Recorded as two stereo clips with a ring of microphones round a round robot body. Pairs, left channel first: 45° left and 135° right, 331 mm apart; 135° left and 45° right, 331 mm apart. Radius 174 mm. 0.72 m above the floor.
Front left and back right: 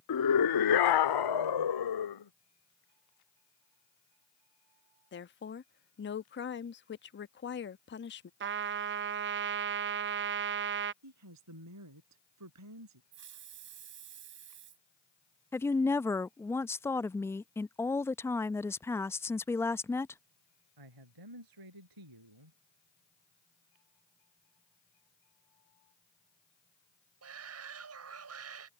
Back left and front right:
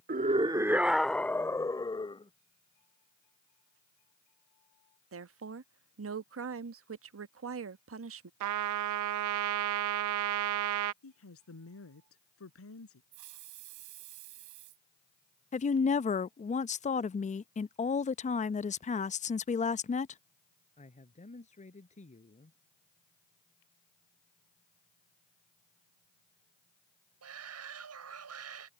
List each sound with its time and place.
0.1 s a scream: 15° left; by 2.3 s 60° left
5.1 s a woman speaking: 5° right
8.4 s a trumpet: 80° right
11.0 s a woman speaking: 175° right
13.1 s a hiss: 80° right
15.5 s a woman speaking: 115° left
20.8 s a man speaking: 155° right
27.2 s a shout: 90° right